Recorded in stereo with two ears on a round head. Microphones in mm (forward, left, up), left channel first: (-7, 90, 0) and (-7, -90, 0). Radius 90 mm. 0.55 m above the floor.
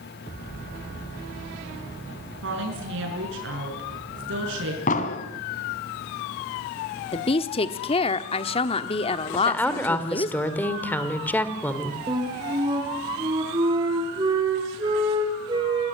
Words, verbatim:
Ronnie's hand reached out, still shaking. The beast takes care, I shall not be at a loss. At the outer office door, they encountered Jack Woman.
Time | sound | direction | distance
2.4 | a woman speaking | 65° right (ahead or behind) | 5.5 m
4.9 | an explosion | 40° left (ahead or behind) | 2.5 m
7.1 | a woman speaking | 30° left (ahead or behind) | 1.3 m
9.3 | a woman speaking | 10° left (ahead or behind) | 2 m
12.1 | a flute | 20° right (ahead or behind) | 4.5 m